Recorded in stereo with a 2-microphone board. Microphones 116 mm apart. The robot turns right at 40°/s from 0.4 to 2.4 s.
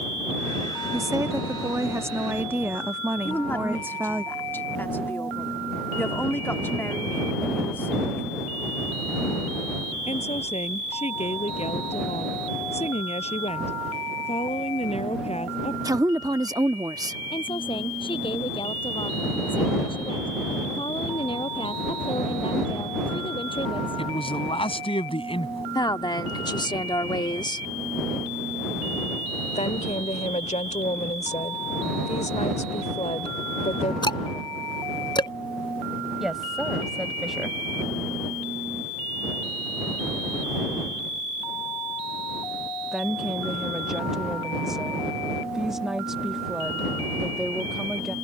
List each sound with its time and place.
0.9 s a woman speaking: 25° right (ahead or behind); by 4.2 s 15° right (ahead or behind)
3.2 s a woman speaking: 20° left (ahead or behind)
10.1 s a woman speaking: 60° left (ahead or behind)
15.8 s a woman speaking: 30° right (ahead or behind)
17.3 s a woman speaking: 45° left (ahead or behind)
24.0 s a man speaking: 50° left (ahead or behind)
25.8 s a woman speaking: 35° left (ahead or behind)
29.6 s a woman speaking: 70° left (ahead or behind)
34.0 s ticking: 40° left (ahead or behind)
36.2 s a woman speaking: 5° right (ahead or behind)
42.9 s a woman speaking: 5° right (ahead or behind)